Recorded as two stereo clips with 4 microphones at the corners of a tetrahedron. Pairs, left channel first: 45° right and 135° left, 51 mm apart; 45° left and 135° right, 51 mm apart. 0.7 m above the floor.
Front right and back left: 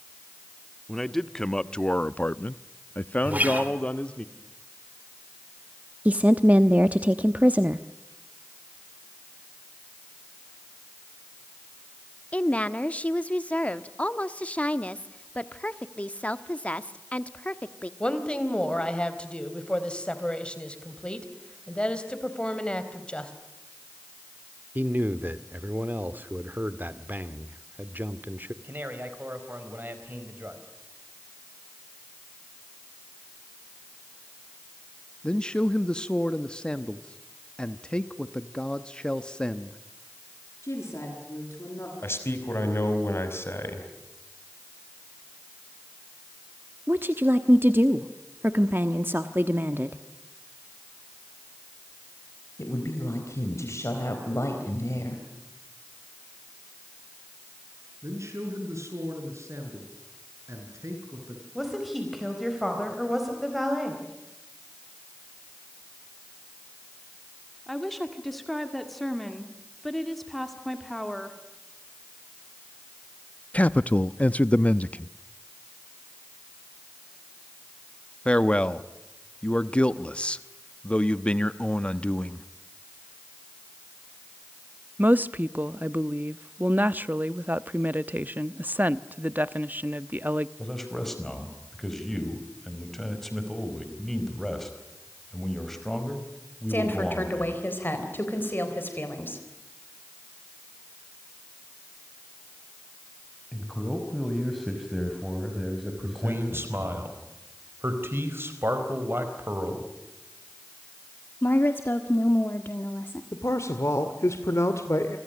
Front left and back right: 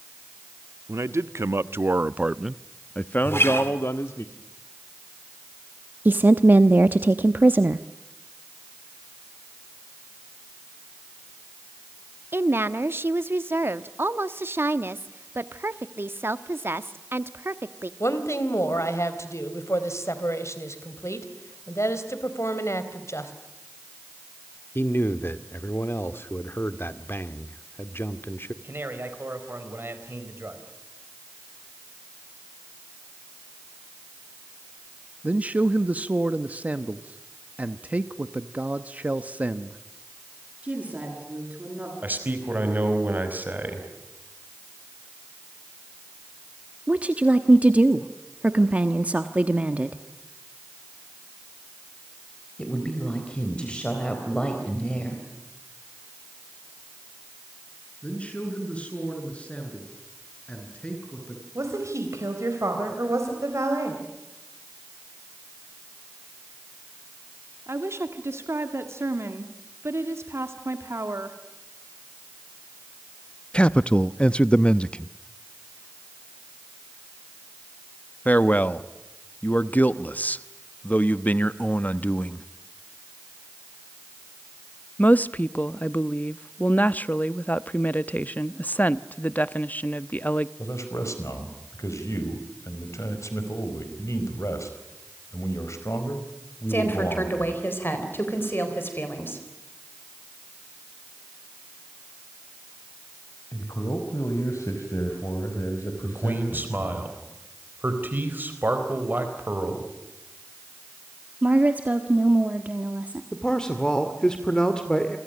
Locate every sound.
0.9 s a man speaking: 130° right, 1.3 m; by 4.2 s 25° left, 1.4 m
3.2 s a guitar: 80° left, 2.5 m
6.0 s a woman speaking: 175° right, 0.8 m
12.3 s a woman speaking: 105° right, 1.1 m
18.0 s a woman speaking: 25° left, 3 m
24.8 s a man speaking: 85° left, 1.5 m
28.6 s a man speaking: 175° right, 4.5 m
35.2 s a man speaking: 105° right, 1.0 m
40.6 s a woman speaking: 75° right, 9 m
42.0 s a man speaking: 80° right, 4.5 m
46.9 s a woman speaking: 170° left, 1.2 m
52.6 s a woman speaking: 25° right, 3.5 m
58.0 s a man speaking: 110° left, 7.5 m
61.5 s a woman speaking: 135° right, 4 m
67.7 s a woman speaking: 130° right, 2.0 m
73.5 s a man speaking: 10° right, 0.5 m
78.2 s a man speaking: 10° left, 1.0 m
85.0 s a woman speaking: 95° left, 0.7 m
90.6 s a man speaking: 40° left, 5 m
96.7 s a woman speaking: 5° left, 4 m
103.5 s a man speaking: 45° left, 4 m
106.0 s a man speaking: 175° left, 4.5 m
111.4 s a woman speaking: 85° right, 1.6 m
113.3 s a man speaking: 30° right, 2.0 m